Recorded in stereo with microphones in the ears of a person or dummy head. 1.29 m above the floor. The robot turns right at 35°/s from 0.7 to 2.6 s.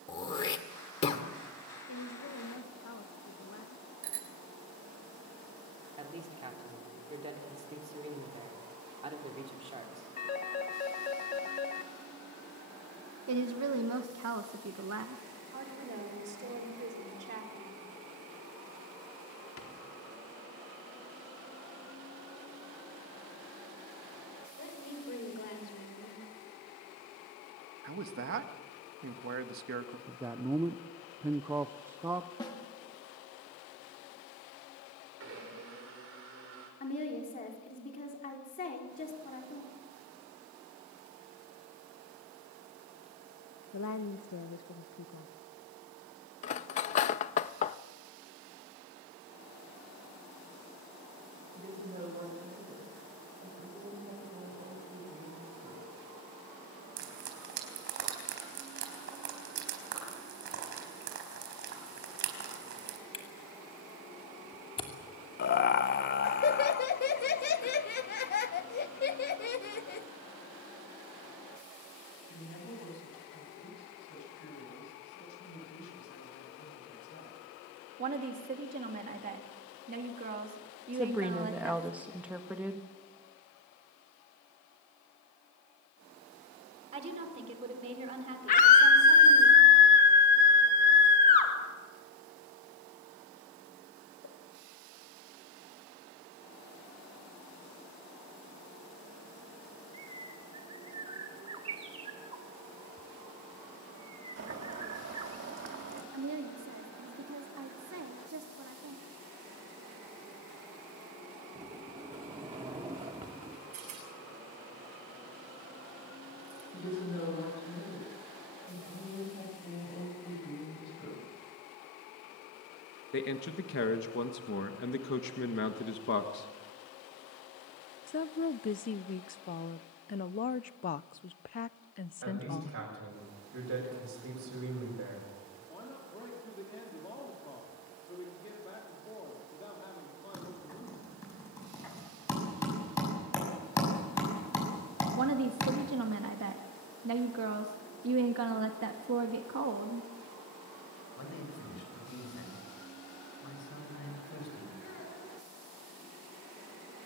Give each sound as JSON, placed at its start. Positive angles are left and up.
{"t": 0.1, "sound": "throat clearing", "side_deg": 20, "distance_m": 1.8}
{"t": 1.9, "sound": "a woman speaking", "side_deg": 80, "distance_m": 1.6}
{"t": 4.0, "sound": "a bicycle bell", "side_deg": -60, "distance_m": 4.0}
{"t": 6.0, "sound": "a man speaking", "side_deg": -25, "distance_m": 3.0}
{"t": 10.2, "sound": "a phone ringing", "side_deg": 40, "distance_m": 1.4}
{"t": 13.3, "sound": "a woman speaking", "side_deg": -75, "distance_m": 1.5}
{"t": 15.5, "sound": "a woman speaking", "side_deg": -55, "distance_m": 4.0}
{"t": 19.6, "sound": "tapping", "side_deg": 65, "distance_m": 4.0}
{"t": 24.6, "sound": "a woman speaking", "side_deg": 50, "distance_m": 5.5}
{"t": 27.8, "sound": "a man speaking", "side_deg": -50, "distance_m": 1.4}
{"t": 30.1, "sound": "a man speaking", "side_deg": -10, "distance_m": 0.5}
{"t": 32.4, "sound": "a snare drum", "side_deg": 20, "distance_m": 2.5}
{"t": 35.2, "sound": "a blender", "side_deg": -70, "distance_m": 5.5}
{"t": 36.8, "sound": "a woman speaking", "side_deg": 35, "distance_m": 4.5}
{"t": 43.7, "sound": "a woman speaking", "side_deg": 80, "distance_m": 1.1}
{"t": 46.4, "sound": "cutlery clinking", "side_deg": 40, "distance_m": 0.7}
{"t": 51.5, "sound": "a woman speaking", "side_deg": -40, "distance_m": 8.0}
{"t": 57.0, "sound": "frying", "side_deg": -60, "distance_m": 4.0}
{"t": 63.1, "sound": "a camera shutter", "side_deg": 20, "distance_m": 2.5}
{"t": 65.4, "sound": "laughter", "side_deg": 45, "distance_m": 0.9}
{"t": 72.3, "sound": "a woman speaking", "side_deg": 65, "distance_m": 8.5}
{"t": 78.0, "sound": "a woman speaking", "side_deg": -45, "distance_m": 2.5}
{"t": 80.9, "sound": "a woman speaking", "side_deg": -5, "distance_m": 1.5}
{"t": 86.9, "sound": "a woman speaking", "side_deg": -30, "distance_m": 4.0}
{"t": 88.5, "sound": "a scream", "side_deg": 35, "distance_m": 1.9}
{"t": 94.2, "sound": "a pop", "side_deg": 80, "distance_m": 3.0}
{"t": 99.9, "sound": "a bird", "side_deg": -30, "distance_m": 1.4}
{"t": 104.4, "sound": "boiling", "side_deg": -60, "distance_m": 3.0}
{"t": 106.1, "sound": "a woman speaking", "side_deg": -80, "distance_m": 3.0}
{"t": 111.5, "sound": "a sliding door", "side_deg": -25, "distance_m": 1.6}
{"t": 113.7, "sound": "a rattle", "side_deg": -40, "distance_m": 8.0}
{"t": 116.7, "sound": "a woman speaking", "side_deg": 45, "distance_m": 7.5}
{"t": 123.1, "sound": "a man speaking", "side_deg": 50, "distance_m": 1.4}
{"t": 128.1, "sound": "a woman speaking", "side_deg": 40, "distance_m": 0.5}
{"t": 132.2, "sound": "a man speaking", "side_deg": -85, "distance_m": 7.0}
{"t": 135.7, "sound": "a man speaking", "side_deg": 20, "distance_m": 3.0}
{"t": 140.3, "sound": "typing on a keyboard", "side_deg": 15, "distance_m": 7.0}
{"t": 145.2, "sound": "a woman speaking", "side_deg": -70, "distance_m": 1.6}
{"t": 151.2, "sound": "a man speaking", "side_deg": 65, "distance_m": 7.0}
{"t": 154.8, "sound": "a child speaking", "side_deg": 60, "distance_m": 4.5}